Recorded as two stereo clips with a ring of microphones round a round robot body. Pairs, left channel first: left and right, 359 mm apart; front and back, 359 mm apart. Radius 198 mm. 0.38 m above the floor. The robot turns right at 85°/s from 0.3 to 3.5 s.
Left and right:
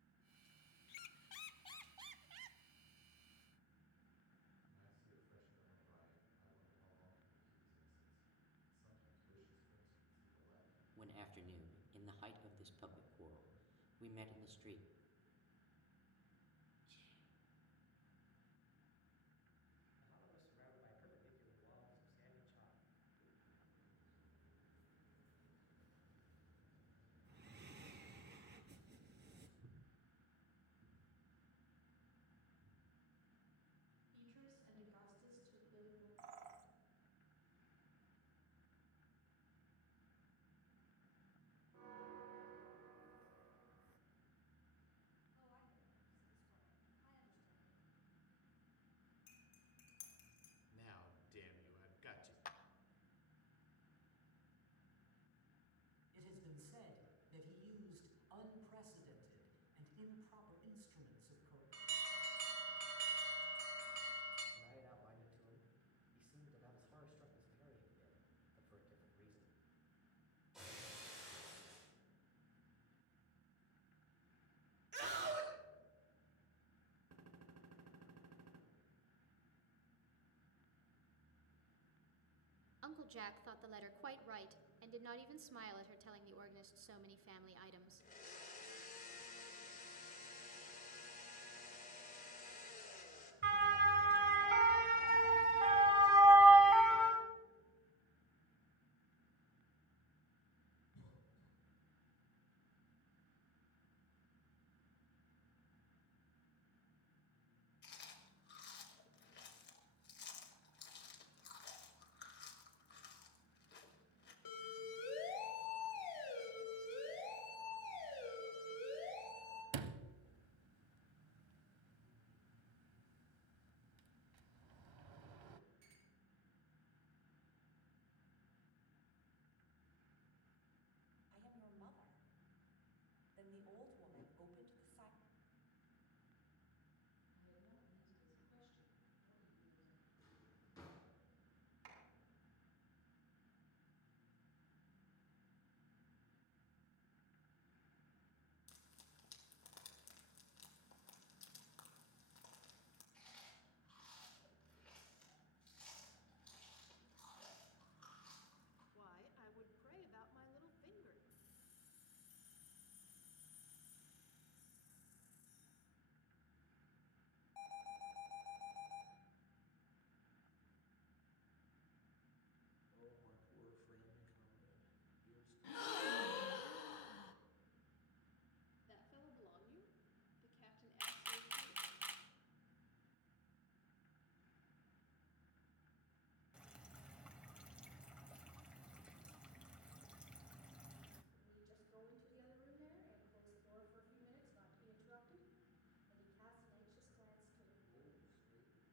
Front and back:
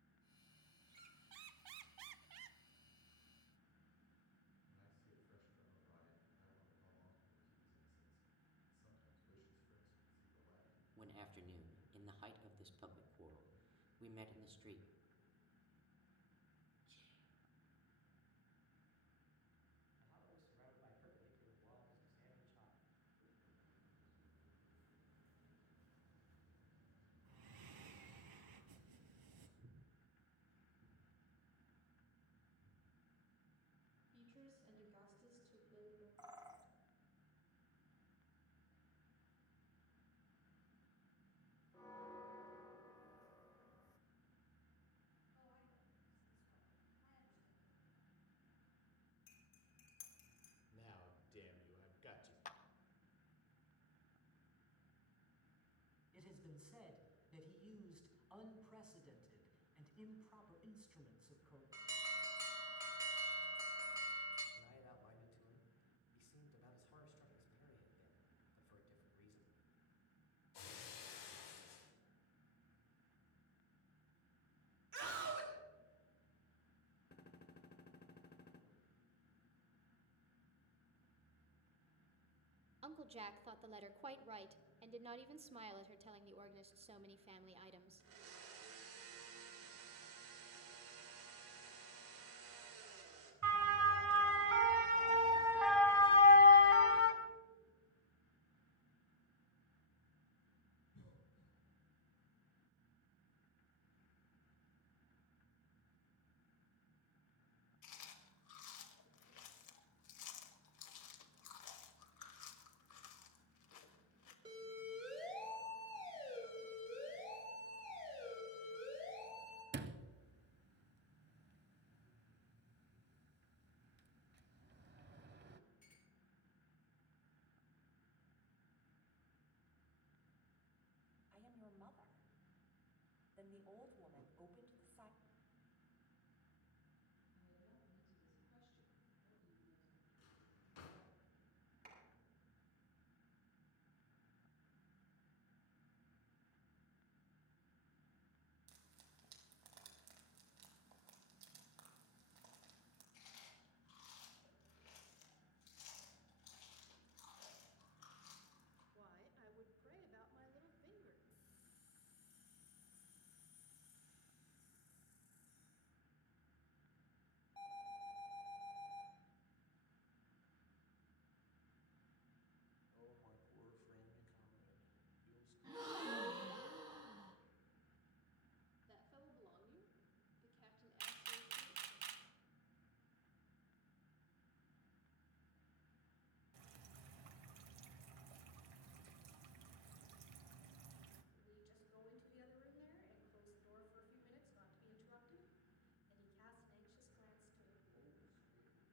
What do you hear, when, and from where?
0.9 s a squeak: 95° left, 0.6 m; by 2.6 s 120° right, 0.6 m
4.7 s a man speaking: 45° right, 5.5 m
11.0 s a man speaking: 130° right, 1.4 m
16.9 s whispering: 125° right, 8 m
20.0 s a man speaking: 145° left, 4 m
23.4 s footsteps: 125° right, 5 m; by 28.2 s 150° right, 6 m
27.2 s breathing: 155° right, 1.7 m
29.6 s breathing: 130° right, 1.8 m
34.1 s a woman speaking: 105° right, 4.5 m
36.2 s a bird: 100° right, 1.5 m
41.7 s a bell: 80° right, 1.4 m
45.3 s a woman speaking: 35° left, 8 m
49.3 s cutlery clinking: 45° left, 3.5 m
50.7 s a man speaking: 70° left, 2.0 m
52.5 s a clap: 45° left, 0.6 m
56.1 s a man speaking: 95° right, 5 m
61.7 s an alarm: 100° right, 4 m
64.5 s a man speaking: 5° right, 3.5 m
70.5 s breaking glass: straight ahead, 7.5 m
74.9 s a scream: 145° right, 2 m
77.1 s a gunshot: 55° right, 1.5 m
82.8 s a woman speaking: 115° right, 1.0 m
88.0 s a blender: 155° left, 2.5 m
93.4 s a siren: 145° right, 3.5 m; by 97.1 s 5° left, 2.5 m
100.9 s a cough: 50° left, 7 m
107.8 s chewing: 30° left, 1.5 m
114.5 s a siren: 105° left, 2 m; by 119.6 s 55° left, 5.5 m
119.7 s a sliding door: 115° right, 0.9 m
125.8 s a clink: 65° right, 6.5 m
131.3 s a woman speaking: 95° right, 2.5 m
134.1 s a whoosh: 150° left, 0.7 m
137.3 s a woman speaking: 40° left, 7 m
140.2 s a drawer: 10° left, 1.4 m
141.8 s a clap: 115° right, 7.5 m
148.7 s frying: 145° left, 2.5 m
153.1 s chewing: 5° left, 4.5 m
158.9 s a woman speaking: 125° left, 1.4 m
161.3 s keys jangling: 70° left, 7.5 m
167.6 s an alarm: 75° left, 3.5 m
172.9 s a man speaking: 30° left, 2 m
175.6 s a gasp: 100° left, 1.3 m
178.9 s a woman speaking: 125° left, 1.4 m
181.0 s a camera shutter: 175° right, 1.7 m
186.5 s dripping: 175° right, 1.0 m
191.3 s a woman speaking: 10° right, 5 m
197.8 s a man speaking: 175° right, 7 m